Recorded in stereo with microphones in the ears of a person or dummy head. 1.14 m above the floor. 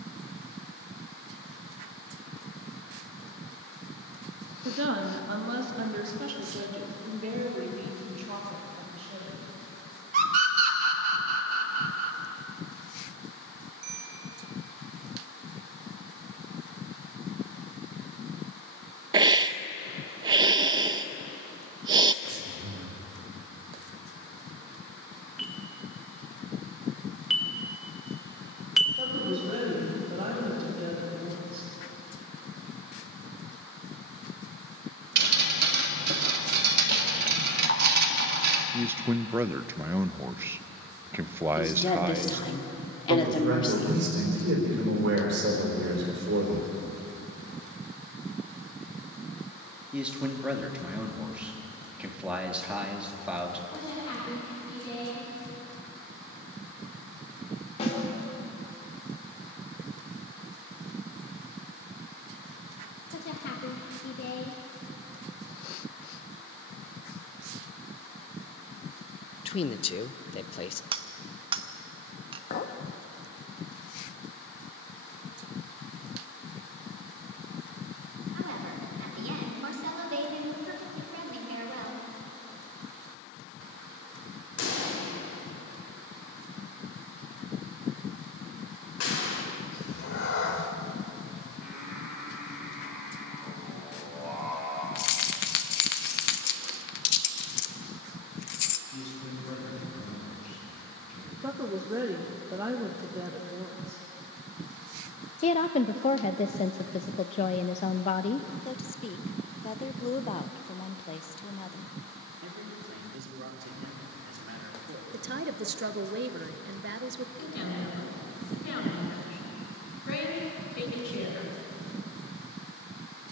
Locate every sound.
4.7 s a woman speaking: 75° right (ahead or behind), 1.7 m; by 9.5 s 35° right (ahead or behind), 6 m
10.1 s a scream: 50° right (ahead or behind), 3.5 m
13.8 s a bell: 60° right (ahead or behind), 4 m
19.1 s a hiss: 20° right (ahead or behind), 0.6 m
22.2 s breathing: 80° right, 1.8 m
25.4 s a bell: 5° right (ahead or behind), 0.9 m
29.0 s a woman speaking: 35° right (ahead or behind), 7 m
35.1 s dripping: 60° right (ahead or behind), 1.7 m
38.7 s a man speaking: 15° right (ahead or behind), 0.6 m
41.6 s a woman speaking: 30° left (ahead or behind), 2.5 m
43.1 s a man speaking: 65° right (ahead or behind), 4 m
49.9 s a man speaking: 5° right (ahead or behind), 2.5 m
53.7 s a woman speaking: 30° left (ahead or behind), 8 m
57.8 s a snare drum: 40° left (ahead or behind), 4 m
63.1 s a woman speaking: 55° left (ahead or behind), 1.4 m
69.5 s a man speaking: 30° left (ahead or behind), 0.5 m
70.9 s cutlery clinking: 30° right (ahead or behind), 0.6 m
72.5 s a clink: 50° left (ahead or behind), 1.3 m
78.3 s a woman speaking: 85° right, 4 m
84.6 s a pop: 80° left, 5 m
89.7 s a cat meowing: 70° left (ahead or behind), 2.5 m
91.5 s singing: centre (ahead or behind), 7.5 m
95.0 s keys jangling: 65° left (ahead or behind), 0.8 m
98.9 s a man speaking: 45° left (ahead or behind), 8.5 m
101.4 s a woman speaking: 20° right (ahead or behind), 1.2 m
105.4 s a woman speaking: 40° left (ahead or behind), 0.6 m
108.7 s a woman speaking: 30° left (ahead or behind), 0.7 m
112.4 s a man speaking: 75° right (ahead or behind), 3 m
115.1 s a woman speaking: 55° right (ahead or behind), 0.9 m
117.4 s a woman speaking: 60° left (ahead or behind), 6 m